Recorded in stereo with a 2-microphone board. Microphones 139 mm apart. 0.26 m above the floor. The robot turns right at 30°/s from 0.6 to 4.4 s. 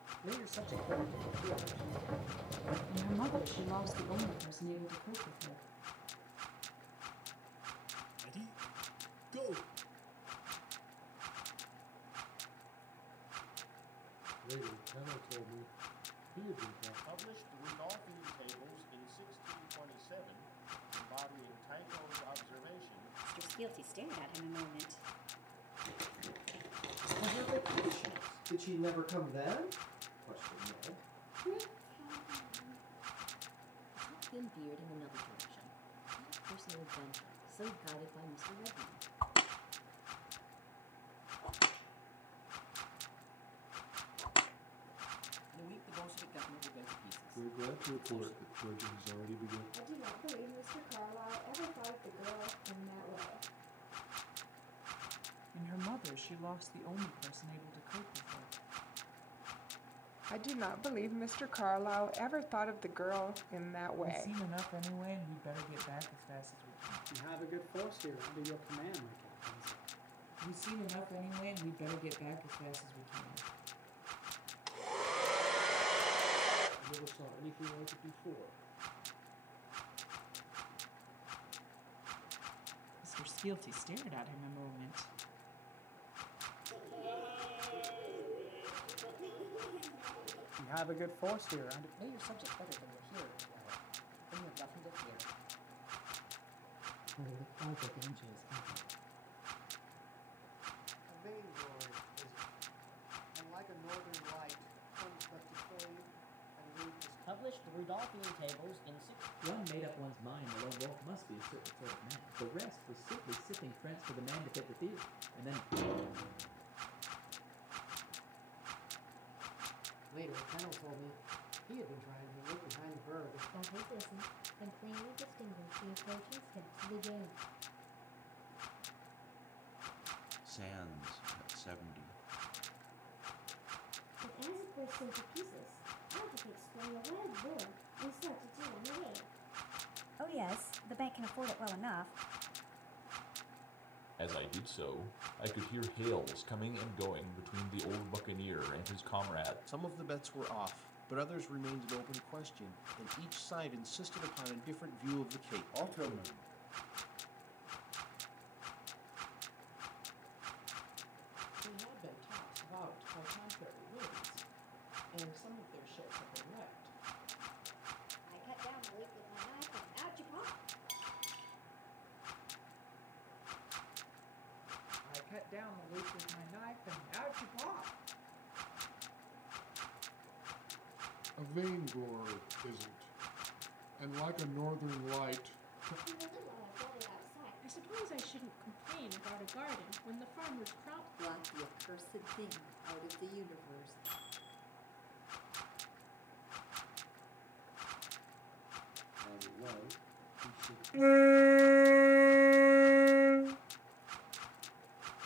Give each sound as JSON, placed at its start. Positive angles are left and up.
{"t": 0.2, "sound": "a man speaking", "azimuth_deg": -155, "distance_m": 3.5}
{"t": 2.9, "sound": "a woman speaking", "azimuth_deg": -5, "distance_m": 8.5}
{"t": 8.2, "sound": "a man speaking", "side_deg": -60, "distance_m": 2.5}
{"t": 14.4, "sound": "a man speaking", "side_deg": -40, "distance_m": 4.0}
{"t": 17.1, "sound": "a man speaking", "side_deg": -35, "distance_m": 1.8}
{"t": 23.2, "sound": "a woman speaking", "side_deg": -65, "distance_m": 5.0}
{"t": 25.9, "sound": "crumpling", "side_deg": -35, "distance_m": 3.0}
{"t": 27.2, "sound": "a man speaking", "side_deg": -60, "distance_m": 7.5}
{"t": 31.4, "sound": "a child speaking", "side_deg": -10, "distance_m": 2.5}
{"t": 34.0, "sound": "a woman speaking", "side_deg": 0, "distance_m": 3.5}
{"t": 39.2, "sound": "a crack", "side_deg": 40, "distance_m": 0.6}
{"t": 45.5, "sound": "a man speaking", "side_deg": 15, "distance_m": 1.9}
{"t": 47.4, "sound": "a man speaking", "side_deg": -15, "distance_m": 2.5}
{"t": 49.7, "sound": "a woman speaking", "side_deg": -30, "distance_m": 7.5}
{"t": 55.5, "sound": "a woman speaking", "side_deg": -20, "distance_m": 1.9}
{"t": 60.3, "sound": "a woman speaking", "side_deg": 10, "distance_m": 1.0}
{"t": 64.0, "sound": "a woman speaking", "side_deg": -15, "distance_m": 1.3}
{"t": 67.1, "sound": "a man speaking", "side_deg": 25, "distance_m": 4.0}
{"t": 70.4, "sound": "a woman speaking", "side_deg": 50, "distance_m": 4.5}
{"t": 74.7, "sound": "a hair dryer", "side_deg": -5, "distance_m": 2.0}
{"t": 76.8, "sound": "a man speaking", "side_deg": 55, "distance_m": 5.0}
{"t": 83.0, "sound": "a woman speaking", "side_deg": -55, "distance_m": 1.9}
{"t": 86.7, "sound": "laughter", "side_deg": -60, "distance_m": 5.5}
{"t": 90.6, "sound": "a man speaking", "side_deg": 20, "distance_m": 1.0}
{"t": 92.0, "sound": "a man speaking", "side_deg": -35, "distance_m": 1.7}
{"t": 97.2, "sound": "a woman speaking", "side_deg": -35, "distance_m": 4.5}
{"t": 101.1, "sound": "a man speaking", "side_deg": -20, "distance_m": 1.8}
{"t": 107.3, "sound": "a man speaking", "side_deg": -40, "distance_m": 1.3}
{"t": 109.4, "sound": "a man speaking", "side_deg": -20, "distance_m": 3.0}
{"t": 115.7, "sound": "dishes clattering", "side_deg": 45, "distance_m": 8.0}
{"t": 120.1, "sound": "a man speaking", "side_deg": -30, "distance_m": 2.0}
{"t": 123.5, "sound": "a woman speaking", "side_deg": -80, "distance_m": 7.0}
{"t": 130.4, "sound": "a man speaking", "side_deg": 0, "distance_m": 1.1}
{"t": 134.2, "sound": "a woman speaking", "side_deg": -55, "distance_m": 3.5}
{"t": 140.2, "sound": "a woman speaking", "side_deg": -15, "distance_m": 1.6}
{"t": 144.2, "sound": "a man speaking", "side_deg": 35, "distance_m": 1.5}
{"t": 149.7, "sound": "a man speaking", "side_deg": 0, "distance_m": 1.1}
{"t": 155.7, "sound": "a man speaking", "side_deg": -15, "distance_m": 1.6}
{"t": 161.6, "sound": "a woman speaking", "side_deg": -55, "distance_m": 7.5}
{"t": 168.3, "sound": "a woman speaking", "side_deg": 30, "distance_m": 5.0}
{"t": 170.9, "sound": "a bell", "side_deg": -60, "distance_m": 0.8}
{"t": 175.1, "sound": "a woman speaking", "side_deg": -10, "distance_m": 5.0}
{"t": 181.4, "sound": "a man speaking", "side_deg": -55, "distance_m": 1.6}
{"t": 186.1, "sound": "a woman speaking", "side_deg": -55, "distance_m": 7.5}
{"t": 187.6, "sound": "a woman speaking", "side_deg": -5, "distance_m": 3.5}
{"t": 191.2, "sound": "a woman speaking", "side_deg": 30, "distance_m": 3.5}
{"t": 194.1, "sound": "a microwave", "side_deg": -40, "distance_m": 6.0}
{"t": 199.2, "sound": "a man speaking", "side_deg": -65, "distance_m": 5.0}
{"t": 200.9, "sound": "a flute", "side_deg": -20, "distance_m": 0.7}